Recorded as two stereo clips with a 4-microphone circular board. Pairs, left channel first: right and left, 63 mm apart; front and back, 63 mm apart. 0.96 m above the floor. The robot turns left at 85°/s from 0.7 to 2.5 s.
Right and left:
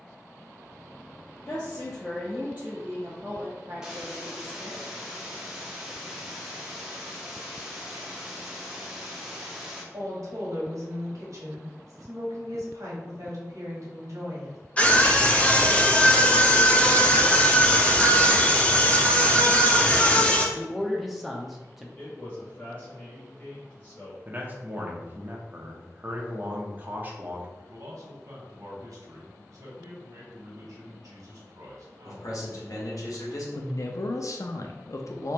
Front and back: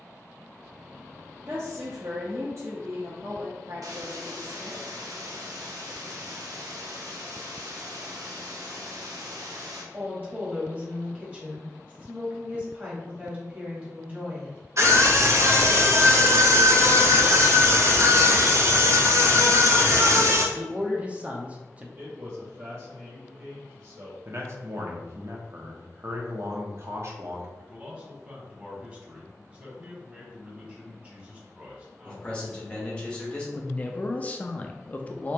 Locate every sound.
1.5 s a woman speaking: 115° right, 0.8 m; by 4.8 s 155° left, 0.8 m
3.8 s a hiss: 170° left, 0.8 m
9.9 s a woman speaking: 120° left, 1.4 m
14.8 s a scream: 155° right, 0.8 m
20.6 s a man speaking: 175° left, 0.6 m
22.0 s a man speaking: 150° right, 1.8 m
24.2 s a man speaking: 150° left, 0.8 m
27.6 s a man speaking: 115° left, 1.4 m
32.0 s a man speaking: 70° right, 1.2 m
33.5 s a man speaking: 65° right, 0.5 m